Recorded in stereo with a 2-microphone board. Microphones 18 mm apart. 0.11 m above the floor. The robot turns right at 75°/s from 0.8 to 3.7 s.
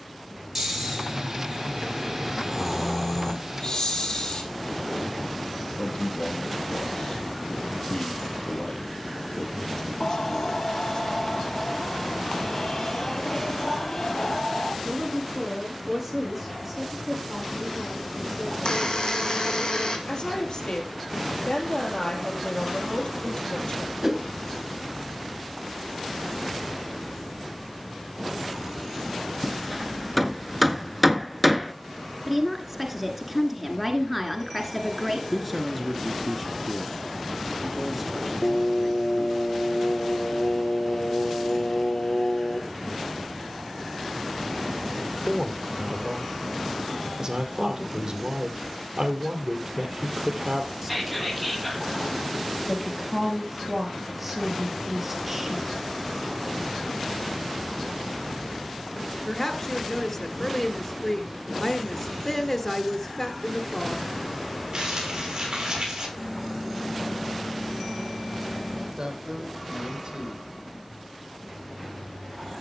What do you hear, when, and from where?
0.6 s snoring: 140° right, 2.5 m; by 4.4 s 80° left, 2.5 m
5.7 s a man speaking: 50° left (ahead or behind), 2.5 m
10.0 s singing: 40° left (ahead or behind), 1.5 m
14.8 s a woman speaking: 5° right (ahead or behind), 5 m
18.6 s a buzzer: 55° left (ahead or behind), 2 m
20.1 s a woman speaking: 60° left (ahead or behind), 3 m
24.0 s a whoosh: 20° right (ahead or behind), 1.3 m
29.4 s hammering: centre (ahead or behind), 0.7 m
32.3 s a woman speaking: centre (ahead or behind), 1.4 m
35.3 s a man speaking: centre (ahead or behind), 1.3 m
38.4 s singing: 75° left (ahead or behind), 1.4 m
45.3 s a woman speaking: 35° right (ahead or behind), 2.5 m
50.8 s whispering: 5° left (ahead or behind), 3 m
52.7 s a woman speaking: 5° right (ahead or behind), 2 m
59.2 s a woman speaking: 25° left (ahead or behind), 1.1 m
64.7 s crumpling: 35° right (ahead or behind), 7.5 m
66.2 s a microwave: centre (ahead or behind), 2 m
69.0 s a man speaking: 45° right (ahead or behind), 3.5 m